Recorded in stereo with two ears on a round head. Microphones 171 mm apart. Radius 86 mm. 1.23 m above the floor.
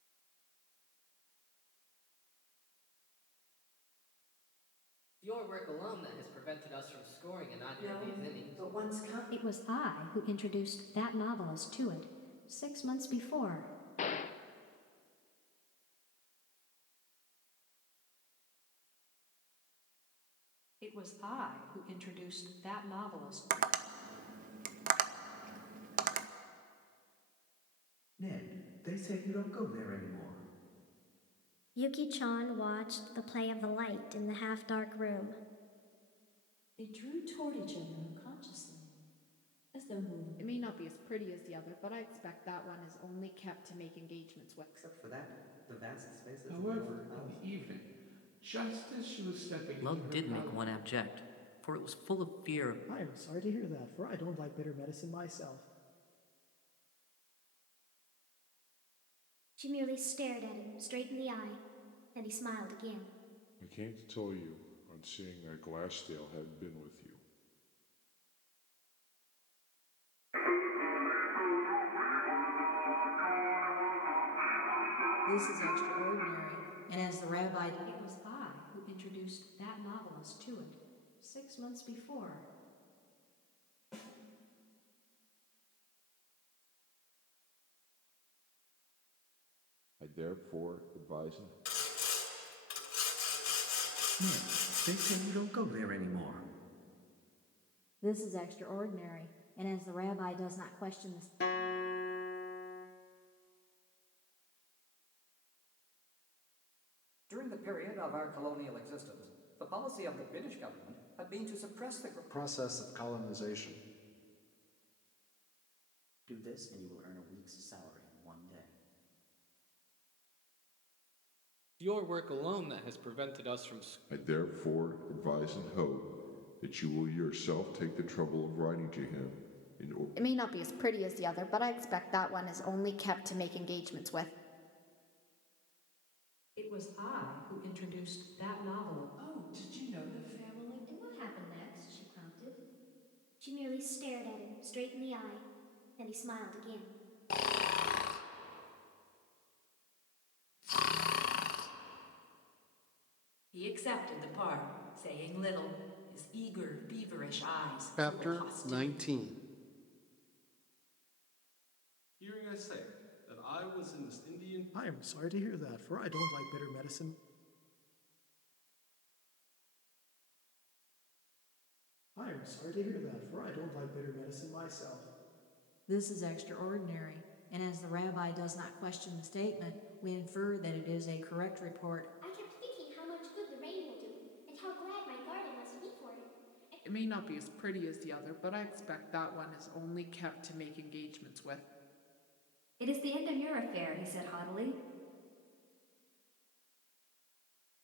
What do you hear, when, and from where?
5.2 s a man speaking: 10° left (ahead or behind), 3.5 m
7.8 s a woman speaking: 15° right (ahead or behind), 2.5 m
9.3 s a woman speaking: 70° left (ahead or behind), 0.8 m
14.0 s a gunshot: 40° left (ahead or behind), 0.6 m
20.8 s a woman speaking: 5° right (ahead or behind), 2 m
23.5 s tapping: 45° right (ahead or behind), 0.5 m
28.2 s a man speaking: 15° left (ahead or behind), 4 m
31.8 s a woman speaking: 65° left (ahead or behind), 0.8 m
36.8 s a woman speaking: 35° left (ahead or behind), 3.5 m
40.4 s a woman speaking: 35° left (ahead or behind), 0.6 m
44.7 s a man speaking: 25° right (ahead or behind), 3.5 m
46.5 s a woman speaking: 65° right (ahead or behind), 1.3 m
49.8 s a man speaking: 80° left, 0.8 m
52.9 s a man speaking: 40° left (ahead or behind), 0.5 m
59.6 s a woman speaking: 50° right (ahead or behind), 1.4 m
63.6 s a man speaking: 30° left (ahead or behind), 0.5 m
70.3 s singing: 30° right (ahead or behind), 3 m
75.3 s a woman speaking: 60° left (ahead or behind), 2.0 m
77.8 s a woman speaking: 65° left (ahead or behind), 1.8 m
83.9 s a snare drum: centre (ahead or behind), 5 m
90.0 s a man speaking: 30° right (ahead or behind), 0.5 m
91.7 s sawing: 85° left, 3 m
94.2 s a man speaking: 70° right (ahead or behind), 1.0 m
98.0 s a woman speaking: 10° left (ahead or behind), 0.5 m
101.4 s a guitar: 55° left (ahead or behind), 1.8 m
107.3 s a man speaking: 15° right (ahead or behind), 1.9 m
112.3 s a man speaking: 15° left (ahead or behind), 1.6 m
116.3 s a man speaking: 20° right (ahead or behind), 1.8 m
121.8 s a man speaking: 30° right (ahead or behind), 0.6 m
124.1 s a man speaking: 55° left (ahead or behind), 0.7 m
130.2 s a woman speaking: 20° left (ahead or behind), 0.6 m
136.6 s a woman speaking: 85° left, 3.5 m
139.2 s a woman speaking: 20° right (ahead or behind), 7.5 m
140.9 s a woman speaking: 30° right (ahead or behind), 6 m
143.4 s a woman speaking: 35° right (ahead or behind), 2.0 m
147.3 s snoring: 45° left (ahead or behind), 0.6 m
153.5 s a woman speaking: 75° left (ahead or behind), 2.5 m
158.0 s a man speaking: 5° right (ahead or behind), 0.6 m
162.2 s a man speaking: 85° left, 1.9 m
164.7 s a man speaking: 70° left (ahead or behind), 0.5 m
166.1 s a violin: 70° right (ahead or behind), 1.7 m
172.2 s a man speaking: 35° left (ahead or behind), 1.9 m
175.9 s a woman speaking: 65° left (ahead or behind), 0.8 m
182.2 s a woman speaking: 10° left (ahead or behind), 6 m
186.8 s a woman speaking: 60° left (ahead or behind), 1.1 m
192.8 s a woman speaking: 70° right (ahead or behind), 1.6 m